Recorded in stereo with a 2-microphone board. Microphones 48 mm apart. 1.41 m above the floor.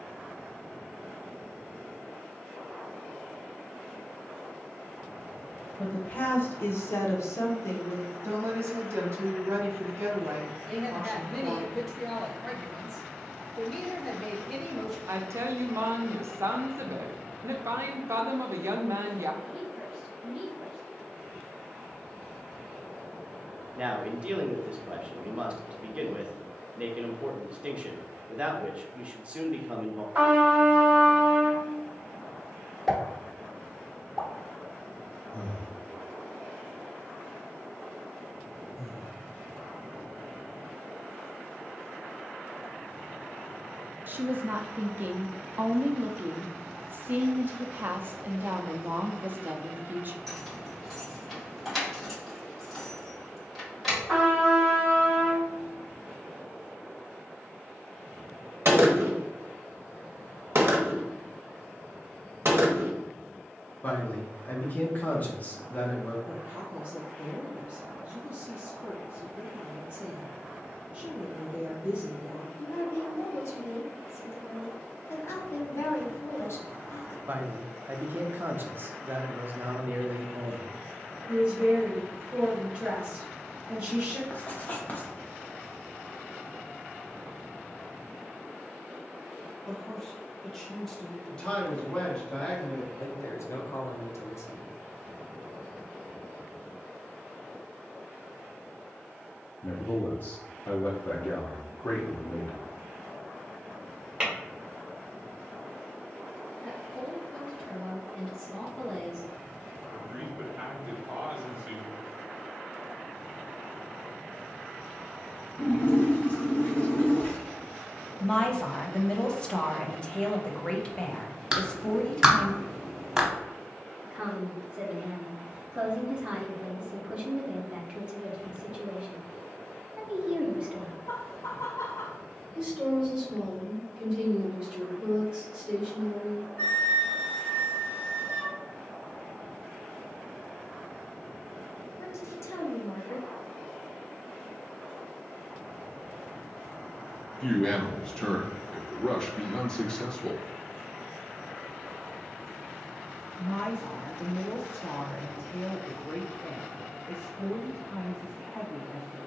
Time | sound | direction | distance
5.8 | a woman speaking | 25° left (ahead or behind) | 0.8 m
8.2 | a woman speaking | 60° right (ahead or behind) | 1.2 m
10.7 | a woman speaking | centre (ahead or behind) | 1.6 m
15.1 | a woman speaking | 65° right (ahead or behind) | 0.6 m
19.4 | a woman speaking | 15° right (ahead or behind) | 1.9 m
23.8 | a man speaking | 25° right (ahead or behind) | 0.8 m
30.1 | a trumpet | 35° right (ahead or behind) | 1.1 m
32.9 | a pop | centre (ahead or behind) | 1.1 m
35.3 | breathing | 30° left (ahead or behind) | 0.7 m
38.8 | breathing | 10° right (ahead or behind) | 0.7 m
44.1 | a woman speaking | 40° right (ahead or behind) | 0.5 m
50.3 | keys jangling | centre (ahead or behind) | 1.8 m
54.1 | a trumpet | centre (ahead or behind) | 1.8 m
58.6 | a gunshot | 55° right (ahead or behind) | 0.9 m
63.8 | a man speaking | 35° left (ahead or behind) | 1.1 m
66.2 | a woman speaking | 30° right (ahead or behind) | 1.7 m
72.6 | a woman speaking | 70° left (ahead or behind) | 1.3 m
77.3 | a man speaking | 45° right (ahead or behind) | 0.6 m
81.3 | a woman speaking | 30° right (ahead or behind) | 1.7 m
84.3 | writing | 30° left (ahead or behind) | 1.0 m
89.7 | a man speaking | 5° left (ahead or behind) | 1.2 m
91.3 | a man speaking | 15° left (ahead or behind) | 1.6 m
93.0 | a man speaking | 80° left | 0.9 m
99.6 | a man speaking | 55° left (ahead or behind) | 0.7 m
104.2 | tapping | 25° right (ahead or behind) | 2 m
106.6 | a woman speaking | centre (ahead or behind) | 1.5 m
109.9 | a man speaking | 30° right (ahead or behind) | 2 m
115.6 | a splash | 30° left (ahead or behind) | 1.1 m
118.2 | a woman speaking | 25° left (ahead or behind) | 0.8 m
121.5 | a clap | 10° right (ahead or behind) | 0.9 m
124.1 | a woman speaking | 25° right (ahead or behind) | 1.1 m
131.1 | laughter | 65° left (ahead or behind) | 0.5 m
132.6 | a woman speaking | 20° right (ahead or behind) | 2 m
136.6 | a flute | 30° left (ahead or behind) | 1.8 m
142.0 | a woman speaking | 75° left (ahead or behind) | 0.9 m
147.4 | a man speaking | 10° left (ahead or behind) | 1.1 m
153.4 | a woman speaking | 55° left (ahead or behind) | 0.8 m